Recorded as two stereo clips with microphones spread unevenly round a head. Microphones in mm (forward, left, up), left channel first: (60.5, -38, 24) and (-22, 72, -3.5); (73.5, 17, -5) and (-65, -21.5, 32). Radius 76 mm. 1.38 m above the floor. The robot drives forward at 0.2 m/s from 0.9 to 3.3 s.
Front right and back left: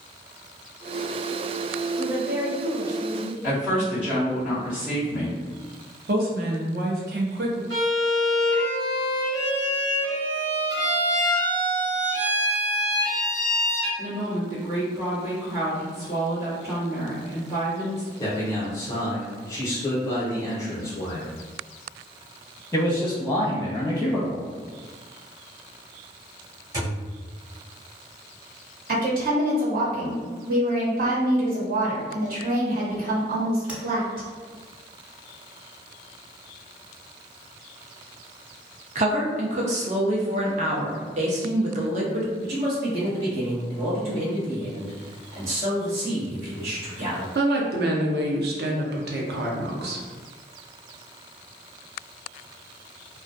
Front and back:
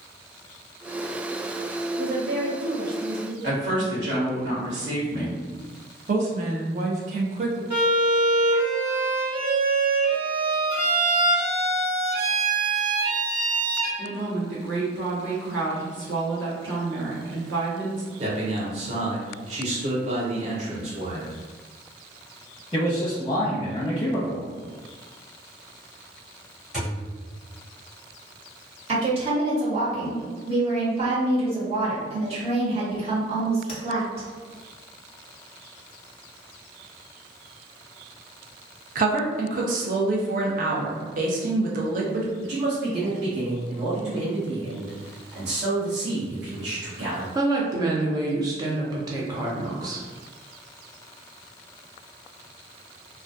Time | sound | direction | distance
2.0 | a woman speaking | 155° right | 0.6 m
3.4 | a woman speaking | 155° right | 1.3 m
6.1 | a woman speaking | 155° left | 0.6 m
7.7 | a violin | 165° left | 1.8 m
14.0 | a woman speaking | 170° right | 1.0 m
18.2 | a man speaking | 120° right | 0.8 m
22.7 | a man speaking | 25° left | 0.6 m
26.7 | a thud | 175° right | 1.2 m
28.9 | a woman speaking | 145° left | 1.2 m
33.7 | tapping | 55° left | 0.8 m
39.0 | a woman speaking | 160° left | 0.6 m
42.4 | a man speaking | 170° right | 0.9 m
47.4 | a woman speaking | 130° left | 0.6 m